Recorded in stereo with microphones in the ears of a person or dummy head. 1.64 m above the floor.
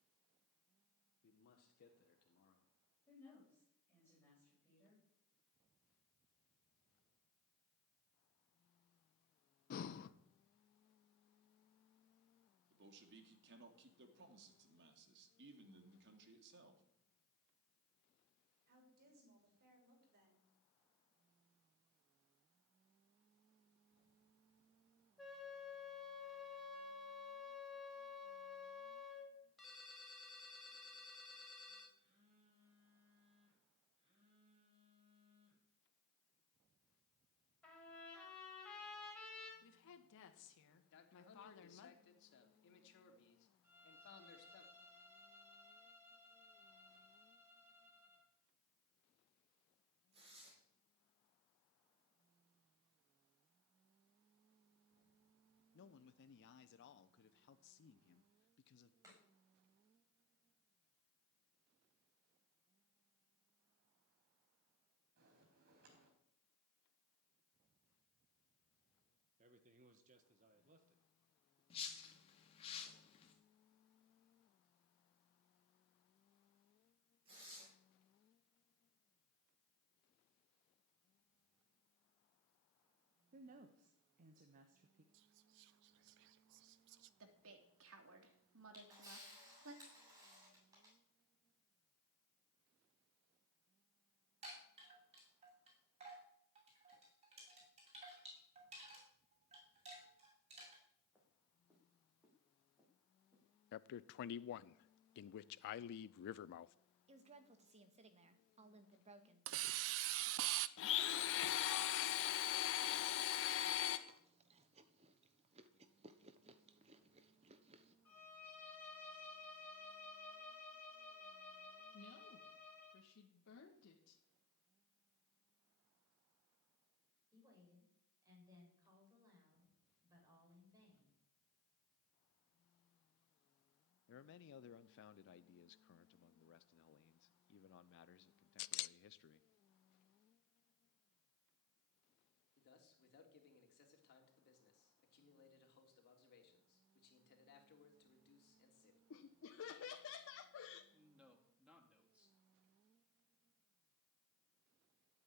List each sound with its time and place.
1.2 s a man speaking: 55° left (ahead or behind), 1.7 m
3.1 s a woman speaking: 10° left (ahead or behind), 8 m
9.7 s breathing: 50° left (ahead or behind), 1.0 m
12.7 s a man speaking: 60° right (ahead or behind), 3 m
18.7 s a woman speaking: 50° right (ahead or behind), 6 m
25.2 s a flute: centre (ahead or behind), 2.5 m
29.6 s a ringtone: centre (ahead or behind), 6.5 m
32.0 s a phone buzzing: 30° right (ahead or behind), 6.5 m
37.6 s a trumpet: 5° left (ahead or behind), 5.5 m
39.6 s a woman speaking: 70° left (ahead or behind), 2 m
40.9 s a man speaking: 65° left (ahead or behind), 3 m
43.6 s a violin: 10° right (ahead or behind), 2 m
50.1 s tearing paper: 30° right (ahead or behind), 6.5 m
55.7 s a man speaking: 60° left (ahead or behind), 1.0 m
59.0 s chopping: 20° right (ahead or behind), 8 m
65.2 s a bell: 50° right (ahead or behind), 4 m
69.4 s a man speaking: 40° right (ahead or behind), 1.5 m
71.7 s a whoosh: 35° left (ahead or behind), 2.5 m
77.2 s tearing paper: 30° right (ahead or behind), 8.5 m
83.3 s a woman speaking: 40° right (ahead or behind), 1.1 m
85.1 s whispering: 60° right (ahead or behind), 0.7 m
87.2 s a woman speaking: 75° right (ahead or behind), 3 m
88.7 s a camera shutter: 20° right (ahead or behind), 8 m
94.4 s a chime: 35° right (ahead or behind), 8 m
101.2 s footsteps: 10° right (ahead or behind), 7 m
103.7 s a man speaking: 60° left (ahead or behind), 0.5 m
107.1 s a woman speaking: 35° right (ahead or behind), 1.9 m
109.5 s a hiss: 60° right (ahead or behind), 0.6 m
110.8 s a blender: 70° left (ahead or behind), 1.3 m
114.1 s chewing: 35° right (ahead or behind), 1.2 m
118.0 s a violin: 10° left (ahead or behind), 6.5 m
121.9 s a woman speaking: 60° left (ahead or behind), 2 m
127.3 s a woman speaking: 20° right (ahead or behind), 6 m
134.1 s a man speaking: 65° left (ahead or behind), 0.6 m
138.6 s a camera shutter: 75° left (ahead or behind), 0.5 m
142.6 s a man speaking: 60° left (ahead or behind), 3.5 m
149.1 s laughter: 70° left (ahead or behind), 1.2 m
150.9 s a man speaking: 5° right (ahead or behind), 3 m